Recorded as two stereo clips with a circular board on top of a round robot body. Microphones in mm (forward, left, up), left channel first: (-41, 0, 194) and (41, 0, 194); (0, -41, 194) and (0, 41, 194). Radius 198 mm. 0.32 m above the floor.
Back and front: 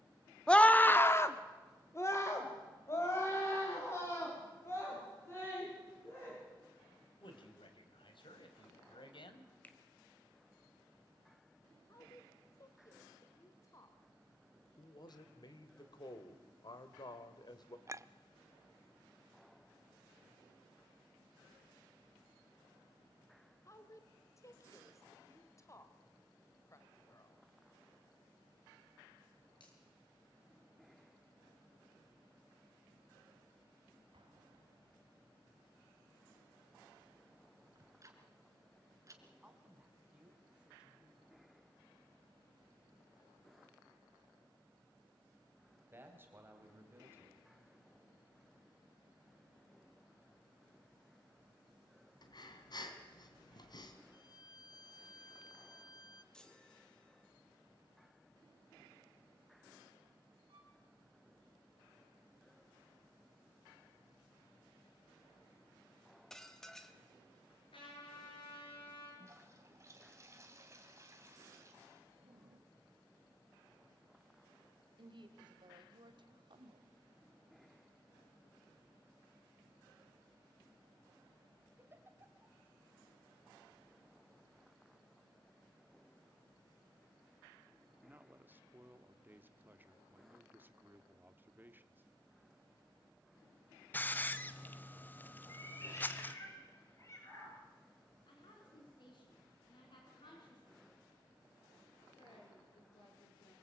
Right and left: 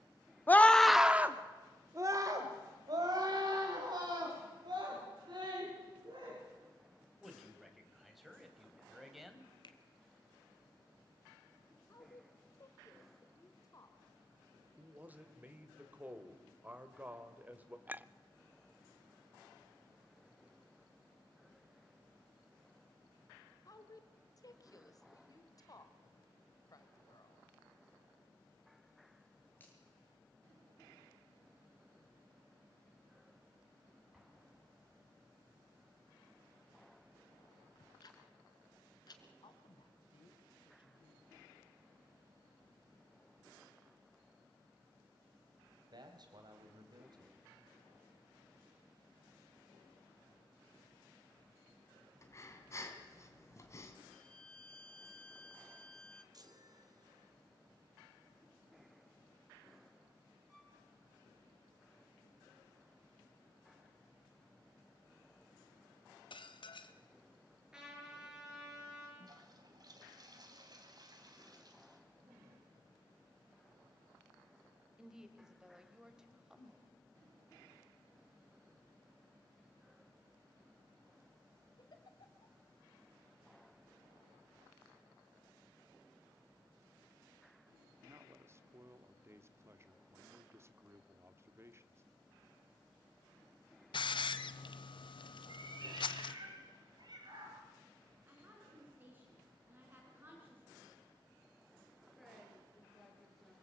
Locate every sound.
0.5 s a scream: 115° right, 1.6 m; by 6.4 s 120° left, 9 m
7.2 s a man speaking: straight behind, 3.5 m
9.6 s a finger snap: 110° right, 1.9 m
11.9 s a woman speaking: 135° right, 1.9 m
14.8 s a man speaking: 160° left, 2.5 m
17.9 s a clink: 30° left, 0.7 m
23.6 s a woman speaking: 130° right, 2 m
29.6 s a finger snap: 160° right, 8 m
34.1 s an explosion: 5° left, 3.5 m
37.8 s ticking: 50° right, 2.5 m
39.4 s a woman speaking: 75° right, 3.5 m
45.9 s a man speaking: 65° left, 3.5 m
52.2 s breathing: 145° right, 3 m
54.1 s a violin: 165° right, 1.5 m
56.3 s a chime: 100° left, 2 m
60.5 s a violin: straight ahead, 4 m
66.3 s dishes clattering: 95° right, 1.9 m
67.7 s a trumpet: 170° left, 8.5 m
69.2 s a toilet flushing: 55° left, 3.5 m
72.1 s a zipper: 30° left, 2 m
75.0 s a woman speaking: 10° left, 3 m
81.8 s a giggle: 60° right, 3 m
88.0 s a man speaking: 55° left, 1.7 m
93.9 s a hiss: 110° right, 0.8 m
95.5 s a cat meowing: 125° left, 4.5 m
98.3 s a woman speaking: 155° left, 6 m
102.2 s a woman speaking: straight behind, 8 m